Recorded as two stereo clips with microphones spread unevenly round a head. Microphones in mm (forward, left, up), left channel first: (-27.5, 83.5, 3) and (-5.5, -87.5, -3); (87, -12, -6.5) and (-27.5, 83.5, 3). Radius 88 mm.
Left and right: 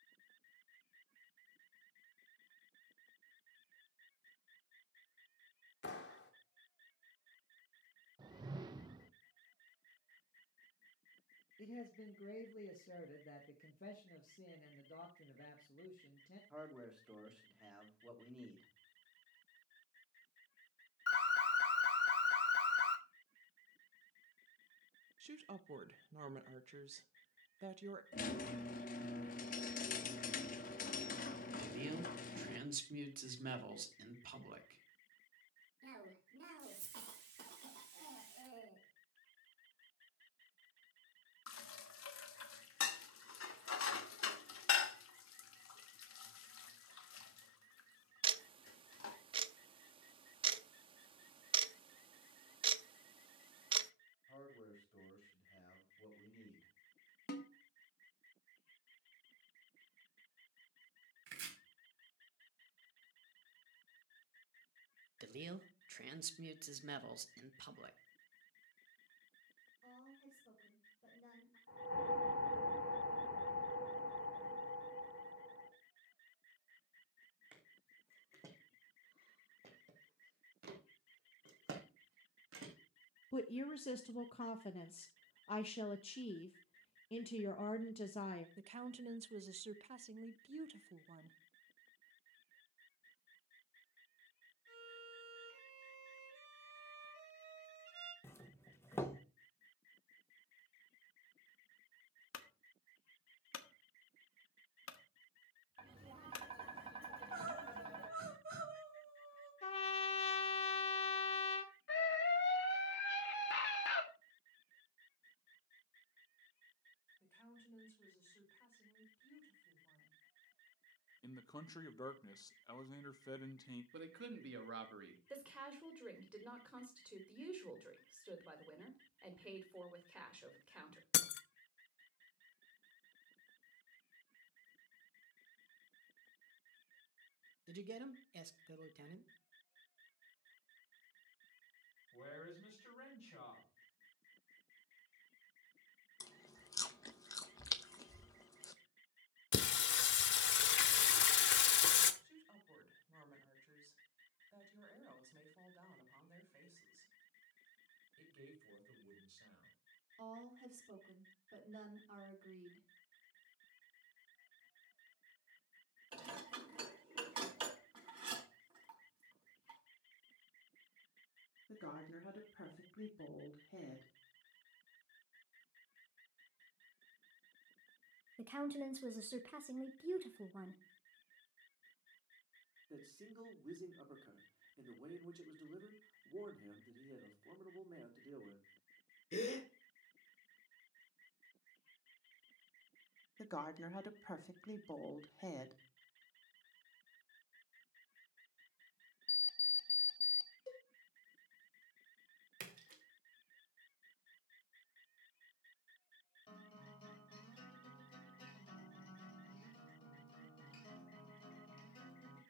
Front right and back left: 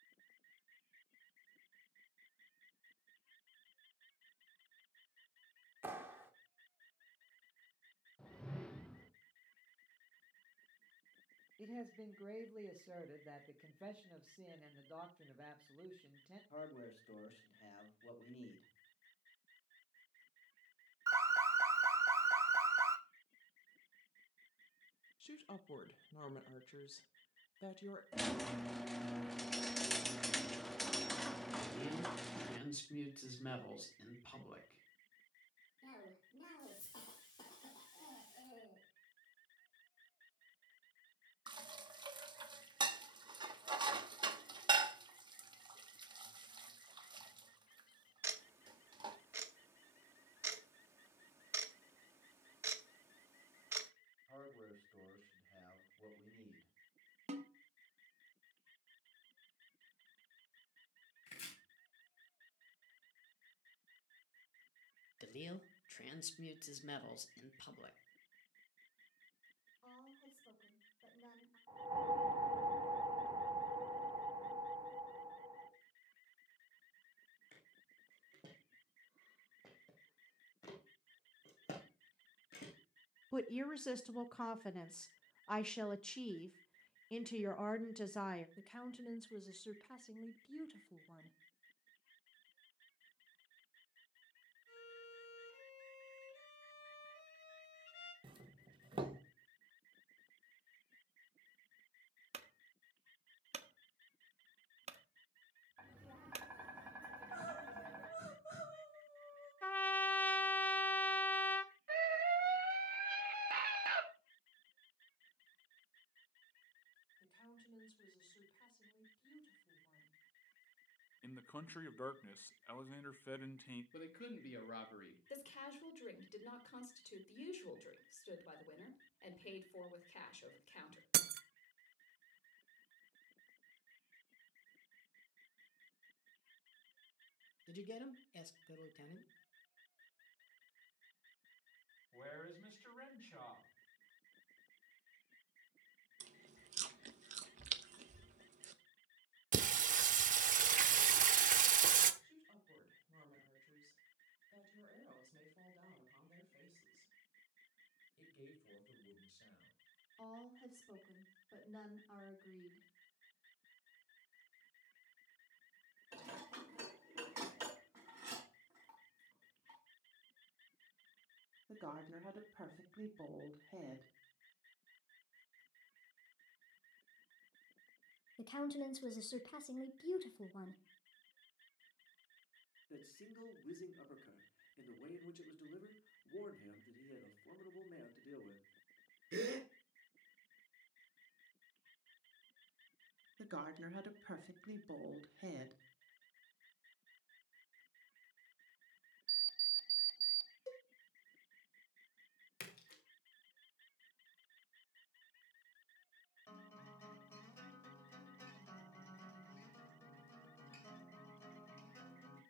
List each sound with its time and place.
5.8 s a clap: 65° left, 2.0 m
8.2 s a whoosh: 110° right, 0.5 m
11.6 s a man speaking: 55° left, 1.3 m
16.5 s a man speaking: 5° left, 2.5 m
21.1 s an alarm: 70° left, 1.2 m
25.2 s a woman speaking: 60° right, 0.8 m
28.1 s a squeak: 50° left, 0.8 m
31.6 s a man speaking: 120° right, 1.9 m
35.8 s a cough: 105° right, 3.5 m
41.5 s dishes clattering: 80° left, 1.1 m
48.2 s ticking: 145° right, 0.6 m
54.3 s a man speaking: 40° left, 5.5 m
57.3 s a snare drum: 105° left, 1.4 m
61.3 s chopping: 100° right, 3.5 m
65.2 s a man speaking: 60° right, 1.1 m
69.8 s a woman speaking: 40° left, 4.5 m
71.7 s a whoosh: 75° left, 7.5 m
77.5 s footsteps: 165° right, 3.5 m; by 82.8 s 80° right, 3 m
83.3 s a woman speaking: 40° left, 0.7 m
88.6 s a woman speaking: 125° right, 0.7 m
94.7 s a violin: 50° right, 3 m
98.2 s a doorbell: 165° left, 1.0 m
102.3 s a clunk: 95° left, 1.1 m
105.8 s tapping: 135° right, 1.8 m
107.1 s crying: 115° right, 3.5 m
109.6 s a trumpet: 40° left, 1.3 m
111.9 s a scream: 120° left, 2.5 m
117.2 s a woman speaking: 20° left, 4 m
121.2 s a man speaking: 30° left, 0.7 m
123.9 s a man speaking: 70° right, 1.9 m
125.3 s a woman speaking: straight ahead, 2.5 m
131.1 s breaking glass: 125° left, 0.6 m
137.7 s a man speaking: 60° right, 1.1 m
142.1 s a man speaking: 40° left, 6.5 m
146.2 s chewing: 165° left, 0.8 m
149.5 s singing: 110° left, 1.0 m
152.2 s a woman speaking: 160° right, 4.5 m
158.2 s a man speaking: 80° right, 3.5 m
160.2 s a woman speaking: 130° right, 3 m
166.1 s dishes clattering: 145° right, 5 m
171.7 s a woman speaking: 70° left, 2 m
178.4 s a woman speaking: 15° right, 0.9 m
182.9 s a man speaking: 15° right, 2.5 m
189.3 s a gasp: 145° left, 2.5 m
193.4 s a woman speaking: 170° left, 1.3 m
199.3 s an alarm clock: 155° left, 0.9 m
200.7 s a cowbell: 30° left, 1.3 m
202.6 s a splash: 45° right, 2.0 m
206.5 s a guitar: 35° left, 4.5 m